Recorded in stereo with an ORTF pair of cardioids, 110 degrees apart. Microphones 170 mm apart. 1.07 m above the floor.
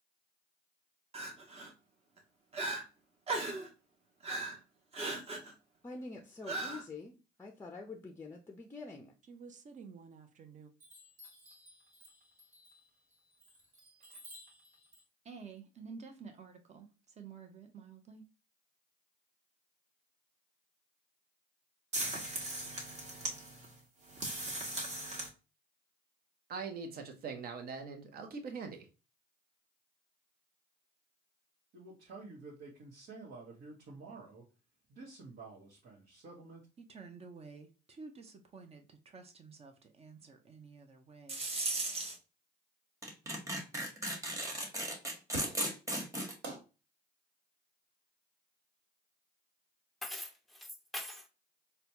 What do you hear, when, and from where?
1.1 s crying: 35° right, 1.1 m
5.8 s a woman speaking: 15° left, 0.5 m
9.2 s a woman speaking: 45° right, 0.7 m
10.8 s a chime: 40° right, 1.6 m
15.2 s a woman speaking: 40° right, 0.9 m
21.9 s frying: 40° right, 1.4 m
26.5 s a man speaking: 55° right, 0.9 m
31.7 s a man speaking: 65° right, 1.3 m
36.8 s a woman speaking: 35° right, 0.7 m
41.3 s a rattle: 35° right, 1.1 m
43.0 s tearing paper: 15° right, 1.3 m
45.3 s an explosion: 70° right, 1.7 m
50.0 s keys jangling: straight ahead, 0.5 m